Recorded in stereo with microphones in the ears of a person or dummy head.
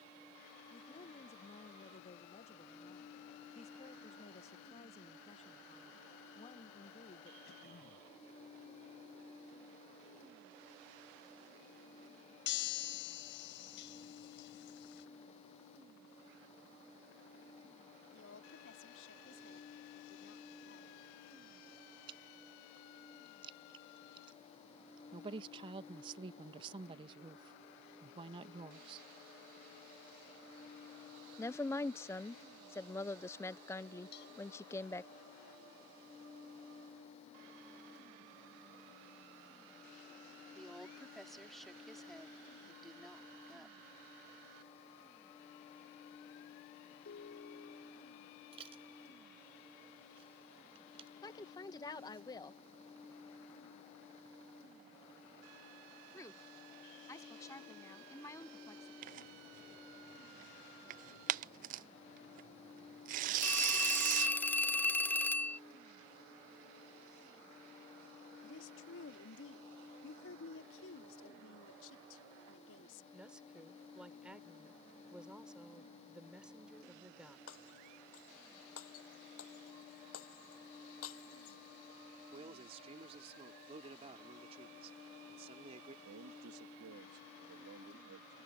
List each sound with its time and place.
0.7 s a woman speaking: 30° left (ahead or behind)
7.5 s throat clearing: 60° left (ahead or behind)
12.5 s a chime: 70° left (ahead or behind)
18.1 s a woman speaking: 80° left
22.1 s chewing: 25° right (ahead or behind)
25.1 s a woman speaking: 30° right (ahead or behind)
31.4 s a woman speaking: 15° left (ahead or behind)
34.1 s a cowbell: 65° left (ahead or behind)
40.5 s a woman speaking: centre (ahead or behind)
47.0 s a ringtone: 65° left (ahead or behind)
48.5 s dishes clattering: 30° right (ahead or behind)
51.2 s a woman speaking: 25° left (ahead or behind)
56.1 s a woman speaking: 20° left (ahead or behind)
59.0 s tearing paper: 45° right (ahead or behind)
63.4 s a phone ringing: 15° left (ahead or behind)
68.4 s a woman speaking: 80° left
73.1 s a woman speaking: centre (ahead or behind)
77.5 s breaking glass: 80° left
82.3 s a man speaking: 35° right (ahead or behind)
86.0 s a man speaking: 90° right